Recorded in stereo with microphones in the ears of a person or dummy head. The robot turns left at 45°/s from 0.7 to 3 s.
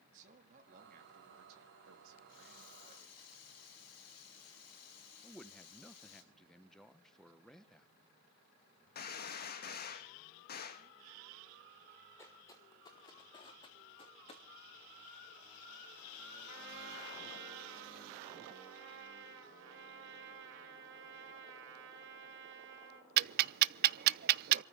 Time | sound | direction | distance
0.1 | a man speaking | 40° right | 2 m
2.3 | a running tap | 125° left | 9.5 m
5.2 | a man speaking | 10° left (ahead or behind) | 1.1 m
8.9 | a gunshot | 45° left (ahead or behind) | 1.5 m
12.2 | footsteps | 20° left (ahead or behind) | 4 m
16.5 | a trumpet | 60° right (ahead or behind) | 5 m
23.2 | ticking | 45° right (ahead or behind) | 0.6 m